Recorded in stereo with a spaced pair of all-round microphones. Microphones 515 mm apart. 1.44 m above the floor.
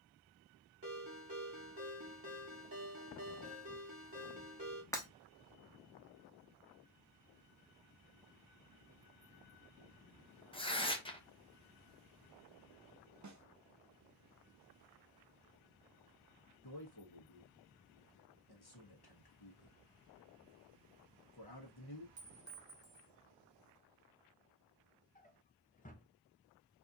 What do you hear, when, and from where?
0.8 s a ringtone: 25° right (ahead or behind), 1.3 m
4.9 s breaking glass: 5° left (ahead or behind), 0.9 m
10.5 s tearing paper: 10° left (ahead or behind), 0.7 m
13.2 s a snare drum: 35° right (ahead or behind), 0.5 m
16.6 s a man speaking: 45° left (ahead or behind), 1.3 m
22.2 s a clink: 45° right (ahead or behind), 1.0 m
25.1 s a drawer: 15° left (ahead or behind), 0.6 m